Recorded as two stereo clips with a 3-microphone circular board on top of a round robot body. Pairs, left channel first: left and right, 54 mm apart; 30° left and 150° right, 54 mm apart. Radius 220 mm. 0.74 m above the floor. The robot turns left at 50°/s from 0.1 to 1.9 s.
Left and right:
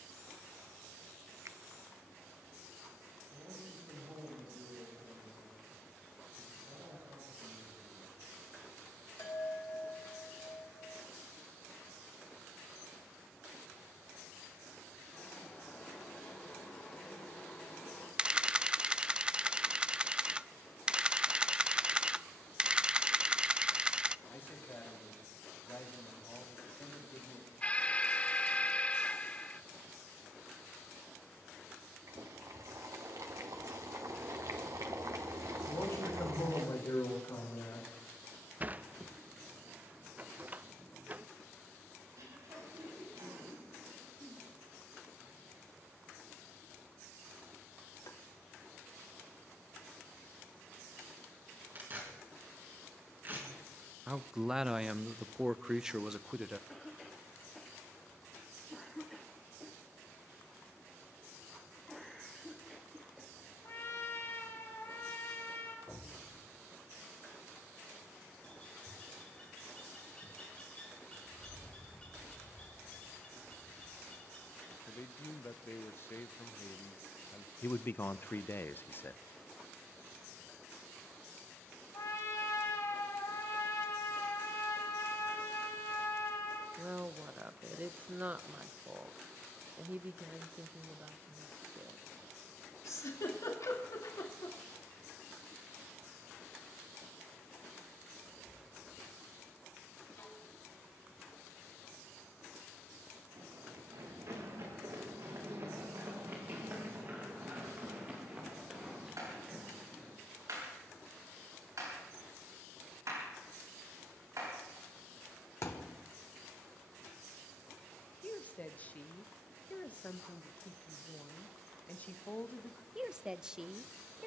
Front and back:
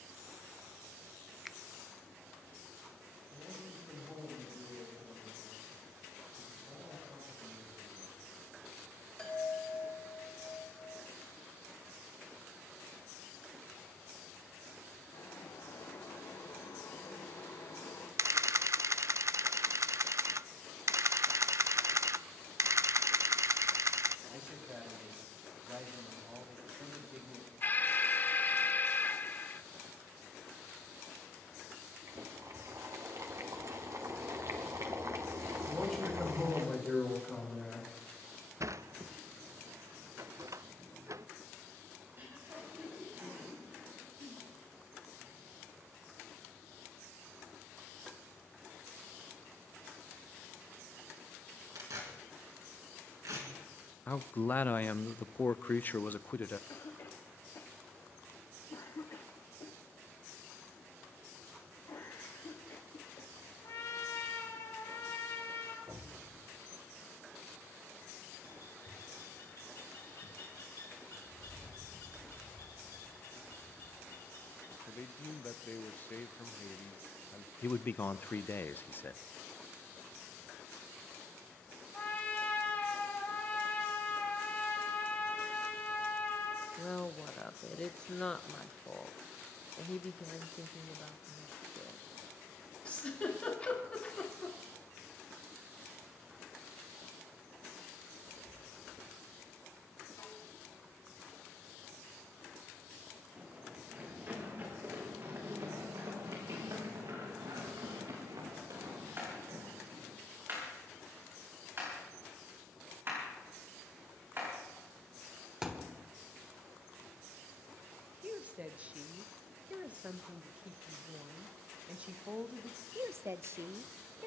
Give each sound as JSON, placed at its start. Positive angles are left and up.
{"t": 1.4, "sound": "a finger snap", "azimuth_deg": -60, "distance_m": 0.7}
{"t": 3.3, "sound": "a man speaking", "azimuth_deg": -85, "distance_m": 9.5}
{"t": 9.2, "sound": "a chime", "azimuth_deg": 100, "distance_m": 3.5}
{"t": 15.1, "sound": "boiling", "azimuth_deg": 15, "distance_m": 5.5}
{"t": 18.2, "sound": "a camera shutter", "azimuth_deg": -160, "distance_m": 0.5}
{"t": 24.3, "sound": "a man speaking", "azimuth_deg": 140, "distance_m": 4.0}
{"t": 27.6, "sound": "an alarm", "azimuth_deg": 45, "distance_m": 0.7}
{"t": 32.1, "sound": "boiling", "azimuth_deg": -115, "distance_m": 1.0}
{"t": 35.7, "sound": "a man speaking", "azimuth_deg": 120, "distance_m": 6.5}
{"t": 38.6, "sound": "a sliding door", "azimuth_deg": -145, "distance_m": 0.5}
{"t": 42.0, "sound": "throat clearing", "azimuth_deg": -100, "distance_m": 10.0}
{"t": 48.1, "sound": "tapping", "azimuth_deg": 115, "distance_m": 1.1}
{"t": 51.8, "sound": "tearing paper", "azimuth_deg": -140, "distance_m": 4.0}
{"t": 54.1, "sound": "a man speaking", "azimuth_deg": -15, "distance_m": 0.6}
{"t": 56.7, "sound": "a cough", "azimuth_deg": 0, "distance_m": 1.6}
{"t": 63.6, "sound": "a trumpet", "azimuth_deg": 50, "distance_m": 2.5}
{"t": 65.9, "sound": "an explosion", "azimuth_deg": 160, "distance_m": 1.6}
{"t": 68.4, "sound": "a bird", "azimuth_deg": 20, "distance_m": 4.0}
{"t": 74.9, "sound": "a man speaking", "azimuth_deg": 70, "distance_m": 0.7}
{"t": 77.6, "sound": "a man speaking", "azimuth_deg": 60, "distance_m": 0.6}
{"t": 81.9, "sound": "a trumpet", "azimuth_deg": 85, "distance_m": 3.0}
{"t": 86.8, "sound": "a woman speaking", "azimuth_deg": -40, "distance_m": 0.8}
{"t": 92.8, "sound": "a giggle", "azimuth_deg": 95, "distance_m": 3.0}
{"t": 98.2, "sound": "writing", "azimuth_deg": 15, "distance_m": 8.5}
{"t": 100.2, "sound": "a snare drum", "azimuth_deg": 50, "distance_m": 5.0}
{"t": 103.3, "sound": "running footsteps", "azimuth_deg": -85, "distance_m": 6.0}
{"t": 109.2, "sound": "a clap", "azimuth_deg": -105, "distance_m": 9.5}
{"t": 115.6, "sound": "a thud", "azimuth_deg": 130, "distance_m": 1.4}
{"t": 118.2, "sound": "a woman speaking", "azimuth_deg": 145, "distance_m": 1.1}
{"t": 123.0, "sound": "a woman speaking", "azimuth_deg": -160, "distance_m": 0.8}